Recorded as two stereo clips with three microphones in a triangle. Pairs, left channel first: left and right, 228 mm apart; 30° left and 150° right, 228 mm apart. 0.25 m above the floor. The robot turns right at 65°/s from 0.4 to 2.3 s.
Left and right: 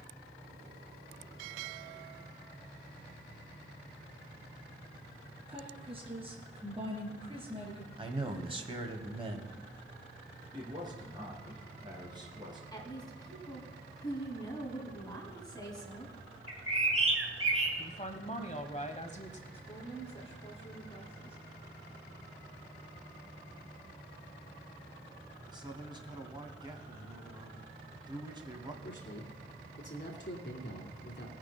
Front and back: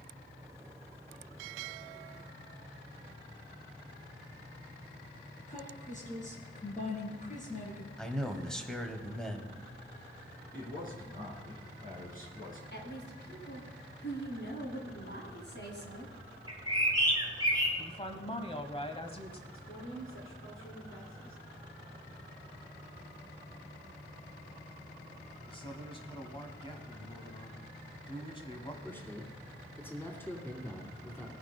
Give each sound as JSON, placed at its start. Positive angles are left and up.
{"t": 5.5, "sound": "a woman speaking", "azimuth_deg": -25, "distance_m": 3.5}
{"t": 8.0, "sound": "a man speaking", "azimuth_deg": -55, "distance_m": 1.3}
{"t": 10.5, "sound": "a man speaking", "azimuth_deg": -20, "distance_m": 3.5}
{"t": 12.7, "sound": "a woman speaking", "azimuth_deg": 25, "distance_m": 2.0}
{"t": 16.5, "sound": "a bird", "azimuth_deg": -80, "distance_m": 2.5}
{"t": 17.8, "sound": "a woman speaking", "azimuth_deg": 70, "distance_m": 1.1}
{"t": 19.5, "sound": "a woman speaking", "azimuth_deg": 30, "distance_m": 3.5}
{"t": 25.5, "sound": "a man speaking", "azimuth_deg": -30, "distance_m": 1.6}
{"t": 28.8, "sound": "a man speaking", "azimuth_deg": 110, "distance_m": 2.0}